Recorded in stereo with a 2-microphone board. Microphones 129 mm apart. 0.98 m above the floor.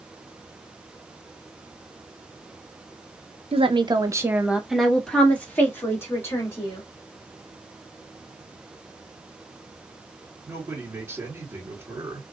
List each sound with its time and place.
3.5 s a woman speaking: 50° right (ahead or behind), 0.8 m; by 6.9 s 25° left (ahead or behind), 2.5 m
10.5 s a man speaking: 20° right (ahead or behind), 3 m